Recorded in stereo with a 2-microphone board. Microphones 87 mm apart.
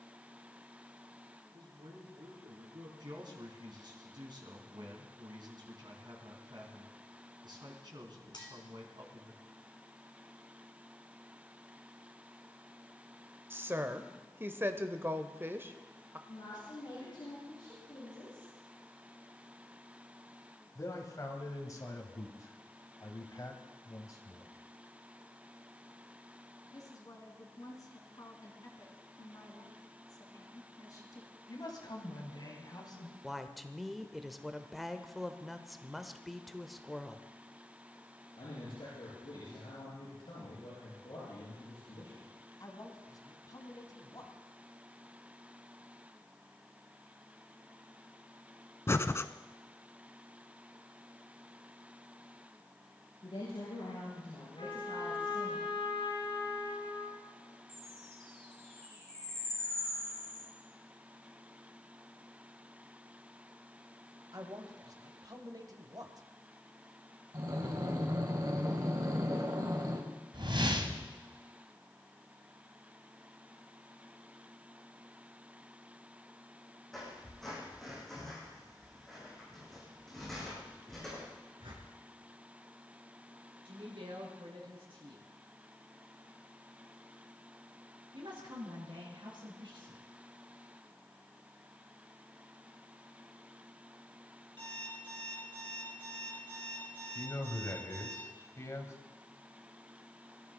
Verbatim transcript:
Where did where, he also refuses to do so when, for reasons which I have not fathomed, the site chosen is somewhere up in the... Sir, he said to the goldfish. Master made it to my kitchen, princess. Then I found it inside a boot. I repacked once more. This is what I would once have called an epoch in my life, said Anne, as she took it. You must come one day and have some. Why, to me, it is what a bag full of nuts must be to a squirrel. I'm an inspector of police, and I want you to tell me what has brought you into this condition. I want to tell me later what. He then turned around and to my great surprise was saying, I want it as my culminating what? Jimmy Dale poured out his tea. You must come one day and have some fish soup. Do you know who that is? He asked.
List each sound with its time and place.
1.5 s a man speaking: 60° right (ahead or behind), 6 m
3.0 s a man speaking: 55° right (ahead or behind), 3 m
8.3 s a clink: 60° left (ahead or behind), 2 m
13.5 s a woman speaking: 25° right (ahead or behind), 1.0 m
16.3 s a woman speaking: 55° left (ahead or behind), 6 m
20.8 s a man speaking: 40° left (ahead or behind), 2 m
26.7 s a woman speaking: 45° left (ahead or behind), 3 m
31.5 s a woman speaking: 50° left (ahead or behind), 3 m
33.2 s a woman speaking: centre (ahead or behind), 0.9 m
38.4 s a man speaking: 80° left, 5.5 m
42.6 s a man speaking: 45° left (ahead or behind), 2 m
48.9 s breathing: 30° left (ahead or behind), 0.6 m
53.2 s a woman speaking: 75° left (ahead or behind), 6 m
54.6 s a trumpet: 80° left, 5 m
57.7 s a chime: 10° left (ahead or behind), 9.5 m
64.3 s a man speaking: 50° right (ahead or behind), 1.7 m
67.3 s breathing: 45° right (ahead or behind), 1.8 m
70.3 s a whoosh: 65° right (ahead or behind), 1.3 m
76.9 s a squeak: 5° left (ahead or behind), 6.5 m
81.6 s a whoosh: 70° right (ahead or behind), 4 m
83.7 s a woman speaking: 75° right (ahead or behind), 5 m
88.1 s a woman speaking: 65° right (ahead or behind), 5.5 m
94.6 s an alarm clock: 60° right (ahead or behind), 6.5 m
97.2 s a man speaking: 35° left (ahead or behind), 2.5 m